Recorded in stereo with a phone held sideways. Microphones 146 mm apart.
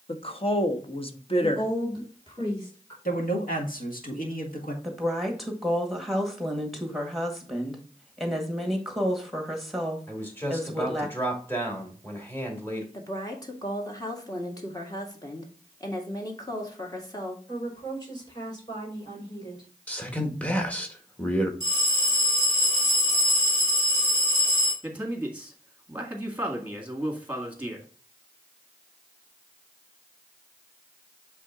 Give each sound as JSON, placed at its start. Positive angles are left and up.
{"t": 0.1, "sound": "a woman speaking", "side_deg": 40, "distance_m": 1.0}
{"t": 1.4, "sound": "a woman speaking", "side_deg": 35, "distance_m": 3.5}
{"t": 3.0, "sound": "a man speaking", "side_deg": 70, "distance_m": 1.6}
{"t": 4.8, "sound": "a woman speaking", "side_deg": 0, "distance_m": 1.8}
{"t": 10.1, "sound": "a man speaking", "side_deg": 15, "distance_m": 2.5}
{"t": 12.9, "sound": "a woman speaking", "side_deg": 25, "distance_m": 1.7}
{"t": 17.5, "sound": "a woman speaking", "side_deg": 30, "distance_m": 5.0}
{"t": 19.9, "sound": "a man speaking", "side_deg": 10, "distance_m": 1.4}
{"t": 21.6, "sound": "a bell", "side_deg": 30, "distance_m": 4.0}
{"t": 24.8, "sound": "a man speaking", "side_deg": -10, "distance_m": 2.0}